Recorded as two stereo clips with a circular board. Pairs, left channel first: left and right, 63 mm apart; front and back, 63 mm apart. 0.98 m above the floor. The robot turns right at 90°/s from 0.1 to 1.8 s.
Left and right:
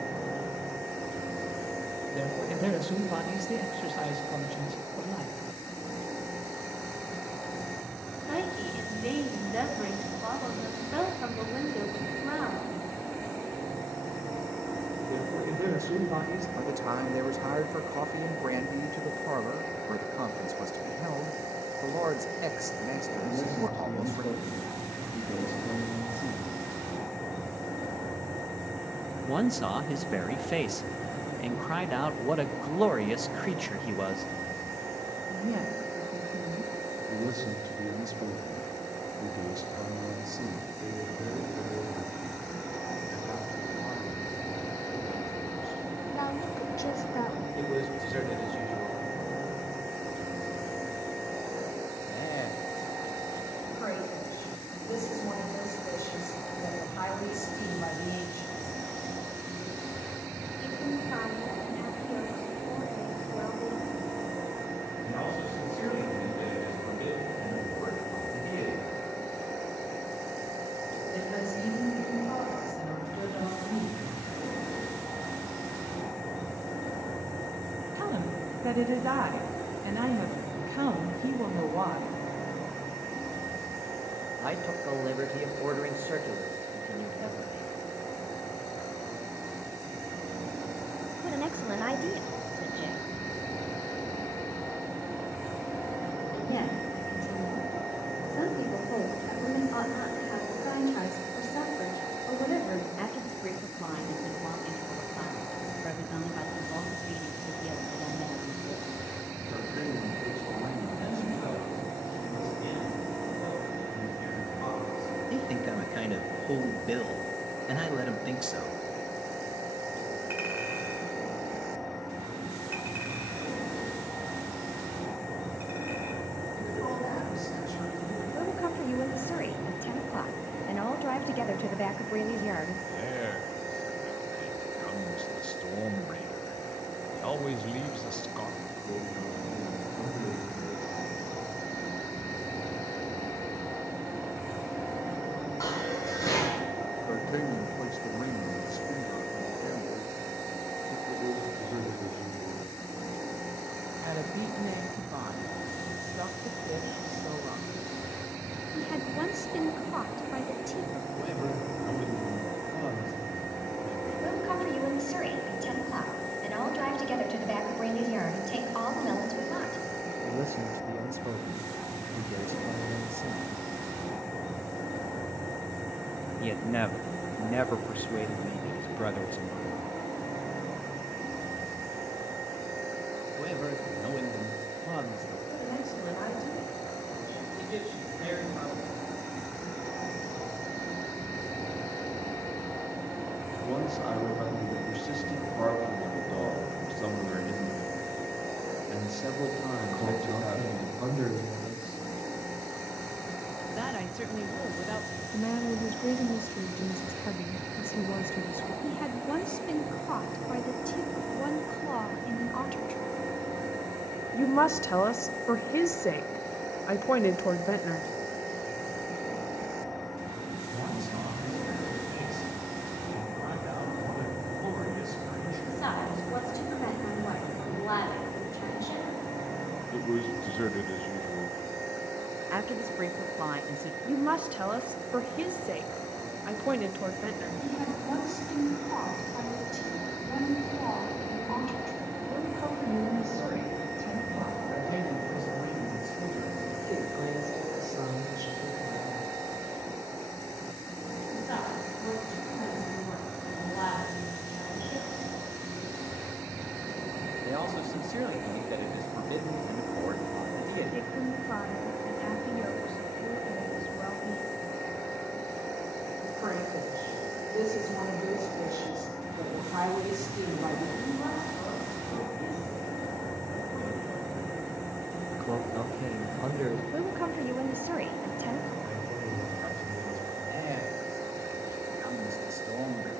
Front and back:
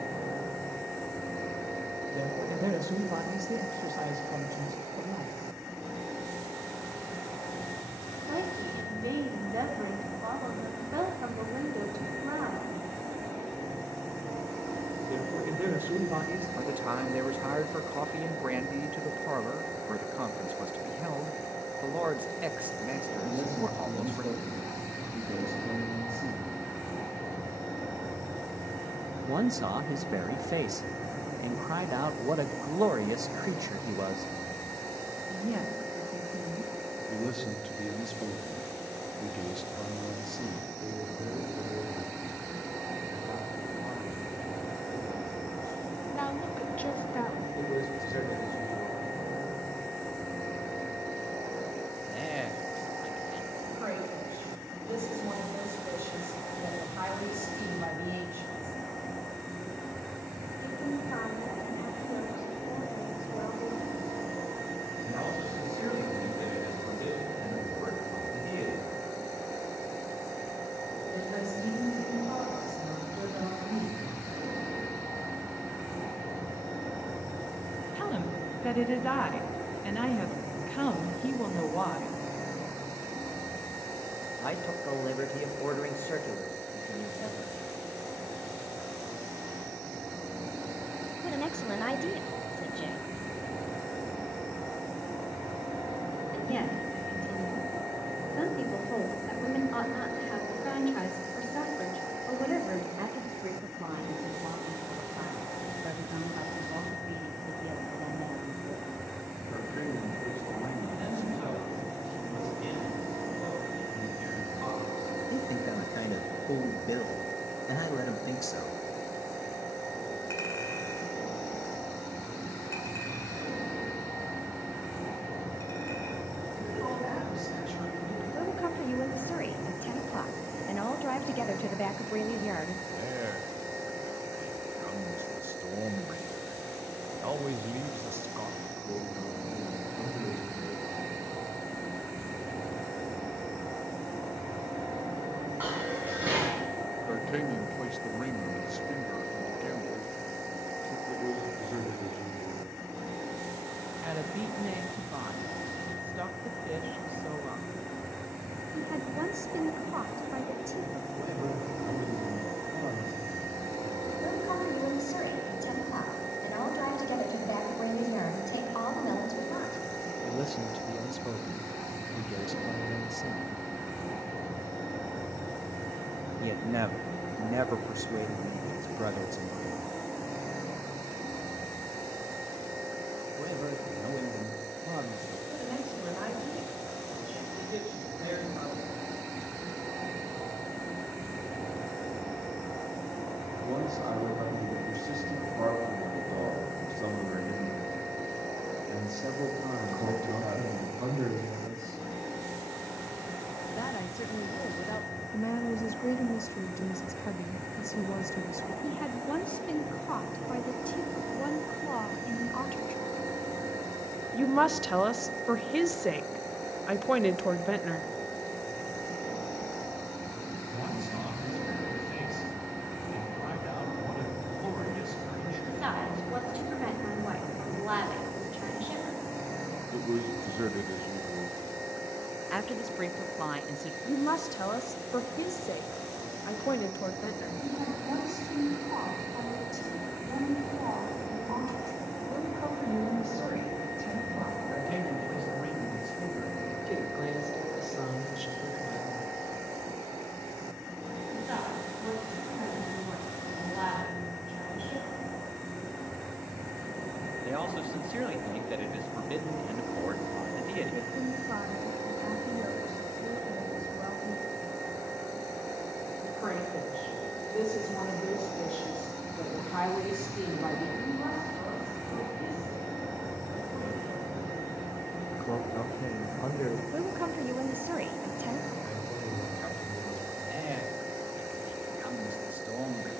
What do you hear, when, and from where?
2.1 s a man speaking: 175° right, 1.6 m
8.3 s a woman speaking: 165° right, 2.5 m
15.1 s a man speaking: 125° right, 2.5 m
16.6 s a man speaking: 115° right, 0.7 m
23.2 s a man speaking: 135° left, 1.6 m
29.2 s a man speaking: straight behind, 0.7 m
35.3 s a woman speaking: 120° right, 1.2 m
37.1 s a man speaking: 85° right, 1.6 m
40.8 s a man speaking: straight behind, 3.5 m
46.1 s a woman speaking: 65° left, 0.9 m
47.6 s a man speaking: 5° right, 3 m
52.1 s a man speaking: 90° left, 1.0 m
53.6 s a woman speaking: 130° left, 4.5 m
60.6 s a woman speaking: 20° left, 2.5 m
65.0 s a man speaking: 145° left, 9.5 m
71.1 s a woman speaking: 140° left, 5 m
78.0 s a woman speaking: 65° right, 1.4 m
84.4 s a man speaking: 45° right, 1.4 m
91.2 s a woman speaking: 65° right, 0.6 m
96.3 s a woman speaking: 70° left, 3 m
103.0 s a woman speaking: 165° left, 1.0 m
109.5 s a man speaking: 55° right, 1.9 m
110.9 s a man speaking: 110° left, 8.5 m
115.3 s a man speaking: 15° right, 1.1 m
120.3 s a clink: 35° right, 2 m
126.5 s a woman speaking: 105° left, 7.5 m
128.3 s a woman speaking: 45° left, 0.9 m
132.9 s a man speaking: 160° left, 0.7 m
138.7 s a man speaking: 115° left, 8 m
145.6 s dishes clattering: 120° left, 5.5 m
147.1 s a man speaking: 85° left, 0.8 m
151.1 s a man speaking: 90° right, 1.9 m
154.0 s a woman speaking: 120° right, 0.9 m
158.7 s a woman speaking: straight behind, 0.7 m
161.2 s a man speaking: straight behind, 2 m
164.2 s a woman speaking: 10° left, 3.5 m
170.2 s a man speaking: 90° right, 0.6 m
176.4 s a man speaking: 155° left, 0.7 m
183.4 s a man speaking: straight behind, 0.9 m
185.5 s a woman speaking: 105° left, 3.5 m
187.6 s a man speaking: 165° right, 4 m
193.6 s a man speaking: 175° left, 1.8 m
199.8 s a man speaking: 160° right, 1.8 m
203.7 s a woman speaking: 15° right, 0.7 m
205.3 s a woman speaking: 35° left, 0.8 m
208.8 s a woman speaking: 35° left, 0.7 m
214.3 s a woman speaking: 85° left, 0.6 m
220.7 s a man speaking: 100° right, 5.5 m
225.7 s a woman speaking: 110° left, 3.5 m
229.9 s a man speaking: 150° left, 0.9 m
232.5 s a woman speaking: 85° right, 0.6 m
234.1 s a woman speaking: 25° right, 1.0 m
237.6 s a woman speaking: 175° left, 5.5 m
242.3 s a woman speaking: 130° right, 4 m
244.7 s a man speaking: 110° left, 7.5 m
246.9 s a woman speaking: 95° right, 3.5 m
251.3 s a woman speaking: 110° left, 6 m
257.4 s a man speaking: 110° right, 1.2 m
260.9 s a woman speaking: 160° left, 1.5 m
266.2 s a woman speaking: 75° right, 2.5 m
271.0 s a woman speaking: 145° left, 6 m
275.3 s a man speaking: 30° right, 1.3 m
276.9 s a woman speaking: 135° right, 0.8 m
278.8 s a man speaking: 70° right, 3 m
280.4 s a man speaking: 120° right, 1.7 m